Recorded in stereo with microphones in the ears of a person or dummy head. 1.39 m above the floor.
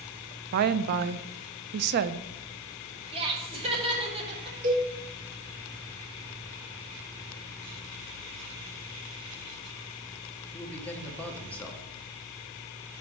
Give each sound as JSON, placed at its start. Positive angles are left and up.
{"t": 0.5, "sound": "a woman speaking", "side_deg": -50, "distance_m": 0.6}
{"t": 3.1, "sound": "laughter", "side_deg": -35, "distance_m": 4.0}
{"t": 4.6, "sound": "a cowbell", "side_deg": -45, "distance_m": 1.3}
{"t": 10.5, "sound": "a man speaking", "side_deg": 10, "distance_m": 1.5}